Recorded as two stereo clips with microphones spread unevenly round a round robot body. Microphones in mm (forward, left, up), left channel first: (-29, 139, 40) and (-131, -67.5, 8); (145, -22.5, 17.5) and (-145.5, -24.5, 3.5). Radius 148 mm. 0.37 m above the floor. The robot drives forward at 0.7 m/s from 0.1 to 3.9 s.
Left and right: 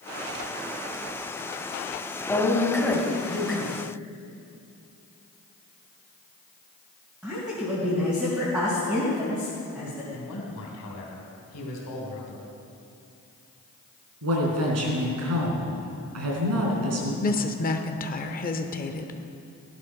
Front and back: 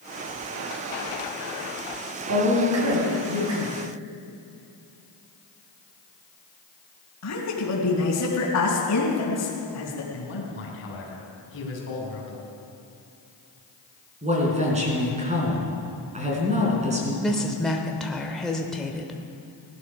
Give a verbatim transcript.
I think it would be nicer for us infants, as the... At one point, however, he was vulnerable. What adventure may come, I have none of this... Missus McIntyre hesitated.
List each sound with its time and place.
2.3 s a woman speaking: 145° left, 3 m; by 3.7 s 155° left, 4 m
7.2 s a woman speaking: 35° right, 3 m
10.1 s a man speaking: 50° left, 3.5 m
14.2 s a woman speaking: 115° right, 4 m
17.2 s a woman speaking: 90° left, 1.1 m